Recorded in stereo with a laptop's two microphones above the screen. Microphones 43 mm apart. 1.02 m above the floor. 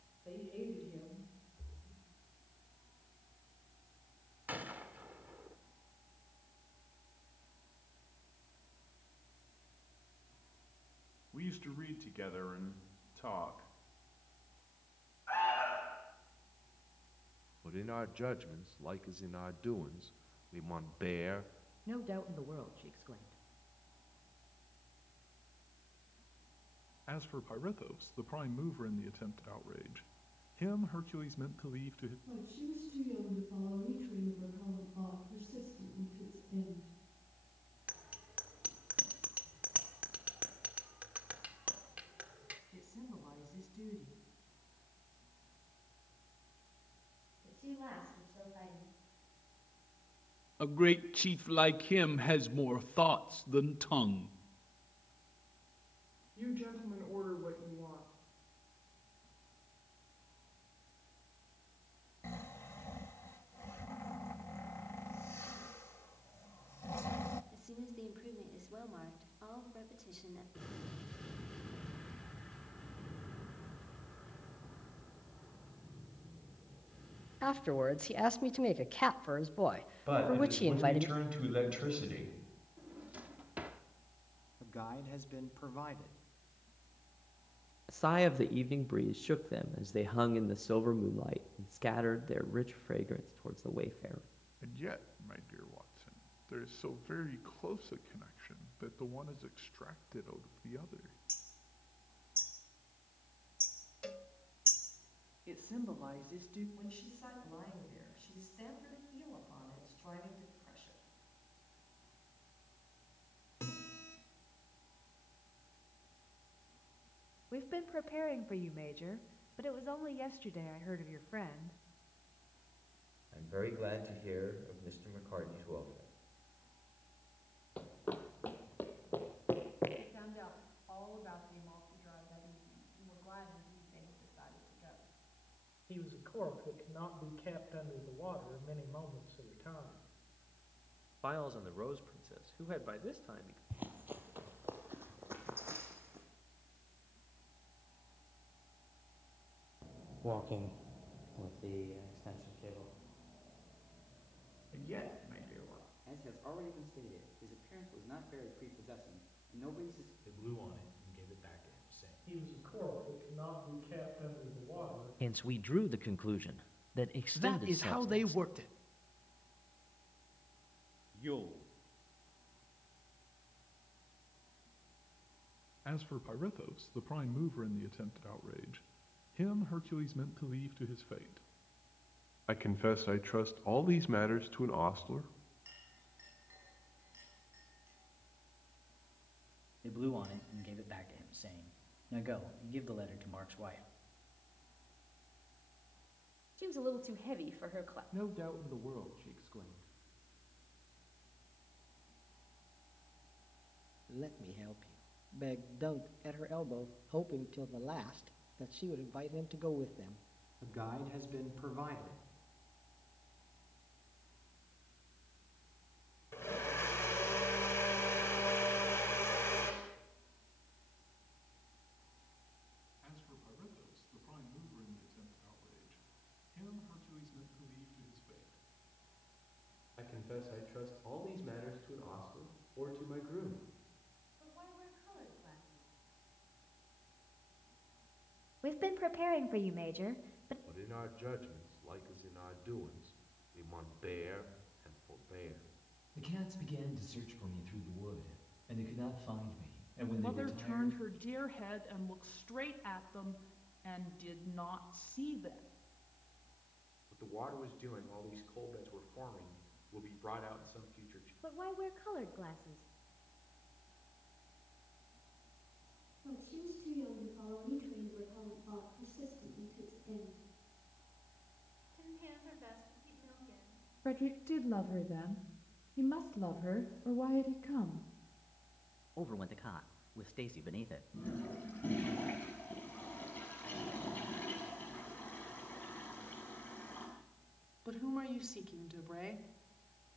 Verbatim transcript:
They hated him. We used to read together and talk. But in our judgments, like as in our doings, we mun bear. No doubt in the world, she exclaimed. As for Pirithous, the prime mover in the attempted outrage, him Hercules meant to leave to his... But she was too young to follow any train of repellent thought persistently to its end. It symbolizes duty. The two last were still fighting. A great chief like him has more thoughts than tongue. You gentlemen order what you want. As soon as the improvement is well marked, all repetition of... Afterwards, he asked me to make a cap for his boy, but for which he invited me. Turn to electricity. A guide has been provided. A sigh of the evening breeze shook them as they hung in the silver moonlight and scattered their rich fragrance towards the wayfarer. And yet, my dear Watson, there is so very close a connection that the one is extracted out of the other. It symbolizes duty. When she sat lying there, she stamped her heel upon it, striving to crush it. We've been preparing for you, Major, but it was only yesterday I heard of your friend. I'm very glad to hear of Mister McCartney's welfare. We found out all about the Amalfi Drive that evening, and we're glad indeed they had decided to go. He was a corpse that cannot be kept under the water many moments at a time. Files on the Rose Princess, who had by this time become... walking with the extension cable. And yet, my dear one, as has already been stated, his appearance was not very prepossessing, and nobody sus- They blew on it and gave it back to him, saying, he was a corpse that cannot be kept under the water. Hence we drew the conclusion that extended That is substance. How they worked it. Yo. As for Pirithous, the prime mover in the attempted outrage, him Hercules meant to leave to his fate. I confess I trust all these matters to an ostler. They blew on it and gave it back to him, saying, now go and give the letter to Mark's wife. She was a little too heavy for her class. No doubt in the world, she exclaimed. Let me help you, begged Dunk at her elbow, hoping till the last that she would invite him to go with them. A guide has been provided. As for Pirithous, the prime mover in the attempted outrage, him Hercules meant to leave to his fate. I confess I trust all these matters to an ostler or to my groom. But why wear colored glasses? We've been preparing for you, Major, but... But in our judgments, like as in our doings, we mun bear and forbear. The cats began to search for me through the wood, and they could not find me. And when Mother they retired... turned her dear head and looked straight at them, and did not see them. What the water was doing while these coal beds were forming will be brought out in some future... But why wear colored glasses? But she was too young to follow any train of repellent thought persistently to its end. Tin pans are best to keep milk in. Frederick did love her then. He must love her, or why had he come? Over went the cot, with Stacy beneath it. But whom are you seeking, Debray?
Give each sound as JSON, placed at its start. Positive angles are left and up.
{"t": 0.2, "sound": "a woman speaking", "side_deg": 5, "distance_m": 6.0}
{"t": 1.6, "sound": "a splash", "side_deg": 15, "distance_m": 4.0}
{"t": 4.5, "sound": "a gunshot", "side_deg": -45, "distance_m": 1.6}
{"t": 11.3, "sound": "a man speaking", "side_deg": 60, "distance_m": 1.5}
{"t": 15.3, "sound": "an alarm", "side_deg": 60, "distance_m": 9.0}
{"t": 17.6, "sound": "a man speaking", "side_deg": -25, "distance_m": 1.0}
{"t": 21.9, "sound": "a woman speaking", "side_deg": -50, "distance_m": 1.2}
{"t": 27.1, "sound": "a man speaking", "side_deg": 55, "distance_m": 0.9}
{"t": 32.3, "sound": "a woman speaking", "side_deg": -75, "distance_m": 8.5}
{"t": 37.9, "sound": "a bicycle bell", "side_deg": -35, "distance_m": 2.0}
{"t": 42.7, "sound": "a woman speaking", "side_deg": 0, "distance_m": 8.5}
{"t": 47.4, "sound": "a woman speaking", "side_deg": -65, "distance_m": 7.0}
{"t": 50.6, "sound": "a man speaking", "side_deg": 30, "distance_m": 0.9}
{"t": 56.4, "sound": "a woman speaking", "side_deg": -50, "distance_m": 4.0}
{"t": 62.2, "sound": "snoring", "side_deg": 80, "distance_m": 0.7}
{"t": 67.5, "sound": "a woman speaking", "side_deg": -5, "distance_m": 2.5}
{"t": 70.5, "sound": "an explosion", "side_deg": 10, "distance_m": 6.5}
{"t": 77.4, "sound": "a man speaking", "side_deg": 20, "distance_m": 0.7}
{"t": 80.1, "sound": "a man speaking", "side_deg": -25, "distance_m": 4.5}
{"t": 82.8, "sound": "a drawer", "side_deg": -35, "distance_m": 0.8}
{"t": 84.6, "sound": "a man speaking", "side_deg": 65, "distance_m": 1.3}
{"t": 87.9, "sound": "a man speaking", "side_deg": 5, "distance_m": 0.7}
{"t": 94.6, "sound": "a man speaking", "side_deg": 25, "distance_m": 0.7}
{"t": 101.3, "sound": "hammering", "side_deg": -60, "distance_m": 1.7}
{"t": 104.0, "sound": "a cowbell", "side_deg": 20, "distance_m": 0.9}
{"t": 105.5, "sound": "a woman speaking", "side_deg": -40, "distance_m": 2.0}
{"t": 106.8, "sound": "a woman speaking", "side_deg": 30, "distance_m": 6.5}
{"t": 113.6, "sound": "a guitar", "side_deg": 80, "distance_m": 3.5}
{"t": 117.5, "sound": "a woman speaking", "side_deg": 50, "distance_m": 1.0}
{"t": 123.3, "sound": "a man speaking", "side_deg": -80, "distance_m": 3.0}
{"t": 127.8, "sound": "running footsteps", "side_deg": 35, "distance_m": 1.2}
{"t": 130.0, "sound": "a woman speaking", "side_deg": 80, "distance_m": 6.5}
{"t": 135.9, "sound": "a man speaking", "side_deg": 50, "distance_m": 5.0}
{"t": 141.2, "sound": "a man speaking", "side_deg": -30, "distance_m": 1.0}
{"t": 143.7, "sound": "running footsteps", "side_deg": -40, "distance_m": 1.3}
{"t": 149.8, "sound": "footsteps", "side_deg": -60, "distance_m": 2.0}
{"t": 154.7, "sound": "a man speaking", "side_deg": 50, "distance_m": 4.5}
{"t": 156.1, "sound": "a man speaking", "side_deg": -15, "distance_m": 3.0}
{"t": 160.2, "sound": "a man speaking", "side_deg": 45, "distance_m": 3.5}
{"t": 162.3, "sound": "a man speaking", "side_deg": -50, "distance_m": 6.0}
{"t": 165.2, "sound": "a man speaking", "side_deg": 40, "distance_m": 0.6}
{"t": 167.3, "sound": "a man speaking", "side_deg": -25, "distance_m": 0.8}
{"t": 171.1, "sound": "a man speaking", "side_deg": -50, "distance_m": 1.0}
{"t": 175.8, "sound": "a man speaking", "side_deg": 25, "distance_m": 0.7}
{"t": 182.5, "sound": "a man speaking", "side_deg": 50, "distance_m": 0.9}
{"t": 185.7, "sound": "a clink", "side_deg": -75, "distance_m": 7.0}
{"t": 189.8, "sound": "a man speaking", "side_deg": -40, "distance_m": 1.4}
{"t": 196.6, "sound": "a woman speaking", "side_deg": -65, "distance_m": 1.8}
{"t": 198.1, "sound": "a woman speaking", "side_deg": -35, "distance_m": 1.3}
{"t": 204.1, "sound": "a man speaking", "side_deg": -35, "distance_m": 1.1}
{"t": 210.6, "sound": "a man speaking", "side_deg": -55, "distance_m": 3.0}
{"t": 216.3, "sound": "a blender", "side_deg": 80, "distance_m": 6.0}
{"t": 223.0, "sound": "a man speaking", "side_deg": -5, "distance_m": 8.5}
{"t": 230.0, "sound": "a man speaking", "side_deg": 15, "distance_m": 3.0}
{"t": 234.4, "sound": "a woman speaking", "side_deg": -30, "distance_m": 6.5}
{"t": 238.6, "sound": "a woman speaking", "side_deg": -60, "distance_m": 1.4}
{"t": 240.7, "sound": "a man speaking", "side_deg": -40, "distance_m": 3.0}
{"t": 246.2, "sound": "a man speaking", "side_deg": -15, "distance_m": 6.0}
{"t": 250.2, "sound": "a woman speaking", "side_deg": 40, "distance_m": 1.6}
{"t": 257.1, "sound": "a man speaking", "side_deg": 45, "distance_m": 2.5}
{"t": 261.4, "sound": "a woman speaking", "side_deg": 35, "distance_m": 0.8}
{"t": 266.2, "sound": "a woman speaking", "side_deg": -70, "distance_m": 10.0}
{"t": 271.9, "sound": "a woman speaking", "side_deg": -65, "distance_m": 4.5}
{"t": 274.1, "sound": "a woman speaking", "side_deg": 70, "distance_m": 1.6}
{"t": 279.2, "sound": "a man speaking", "side_deg": 30, "distance_m": 0.8}
{"t": 281.1, "sound": "a toilet flushing", "side_deg": 45, "distance_m": 6.5}
{"t": 287.9, "sound": "a woman speaking", "side_deg": -15, "distance_m": 2.0}